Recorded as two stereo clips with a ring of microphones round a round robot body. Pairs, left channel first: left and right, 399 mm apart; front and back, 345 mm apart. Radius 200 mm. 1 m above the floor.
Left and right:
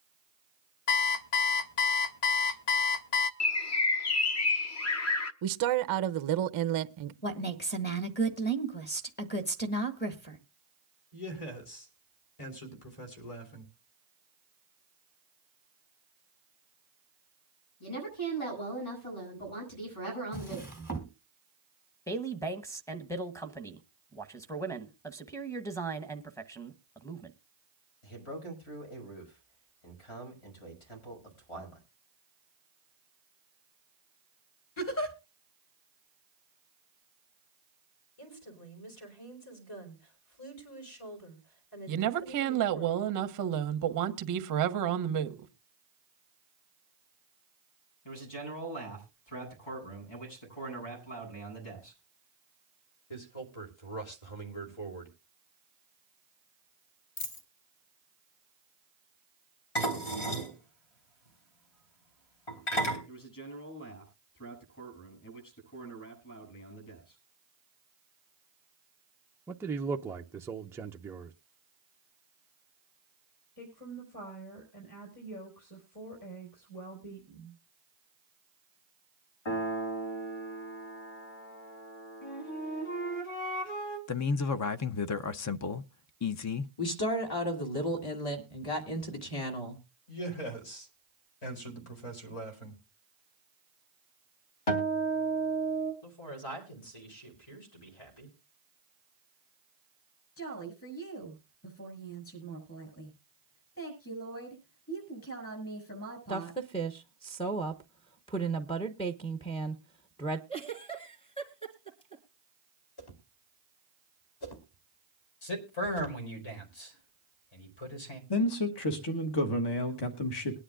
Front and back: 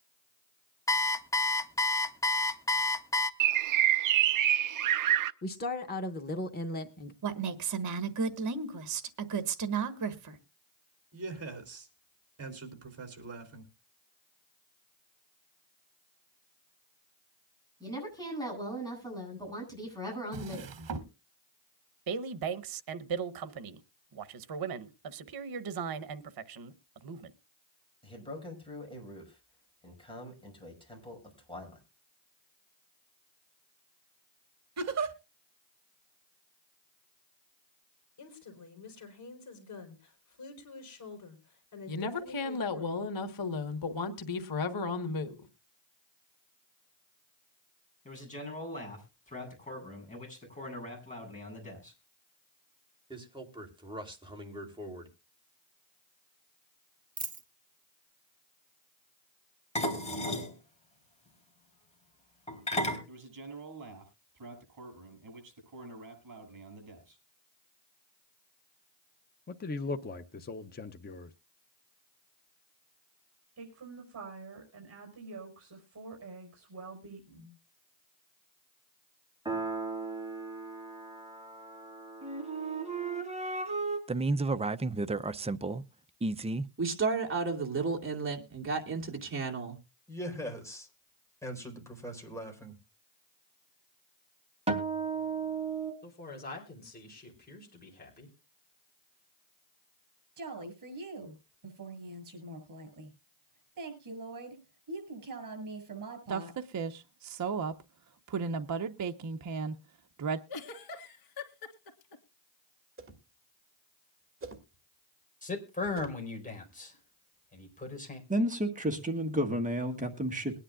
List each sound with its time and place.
0.9 s an alarm clock: 80° left, 0.9 m
3.4 s a bird: 145° left, 0.6 m
5.4 s a woman speaking: 60° right, 0.7 m
7.2 s a woman speaking: 155° left, 1.4 m
11.1 s a man speaking: 130° left, 3 m
17.8 s a woman speaking: 80° left, 9 m
20.3 s a drawer: 155° left, 1.7 m
22.1 s a woman speaking: 175° left, 1.0 m
28.0 s a man speaking: 75° left, 6 m
34.8 s a giggle: 145° left, 1.3 m
38.2 s a woman speaking: 40° left, 4.5 m
41.9 s a woman speaking: 45° right, 1.3 m
48.0 s a man speaking: 70° left, 9 m
53.1 s a man speaking: 105° left, 3 m
57.2 s a dropped coin: 115° left, 1.7 m
59.8 s dishes clattering: 70° left, 4 m
63.1 s a man speaking: 150° left, 7.5 m
69.5 s a man speaking: 15° right, 0.6 m
73.6 s a woman speaking: 135° left, 5 m
79.5 s a piano: 105° left, 3 m
82.2 s a flute: 110° left, 3.5 m
84.1 s a man speaking: 115° left, 0.5 m
86.8 s a woman speaking: 125° left, 2.5 m
90.1 s a man speaking: 80° left, 4.5 m
94.7 s a guitar: 105° left, 3.5 m
96.0 s a woman speaking: 65° left, 3.5 m
100.4 s a woman speaking: 150° left, 6.5 m
106.3 s a woman speaking: 165° left, 0.6 m
110.5 s a giggle: 15° left, 2.5 m
113.0 s a whoosh: 125° left, 2 m
115.4 s a man speaking: 70° left, 4.5 m
118.3 s a man speaking: 115° left, 1.5 m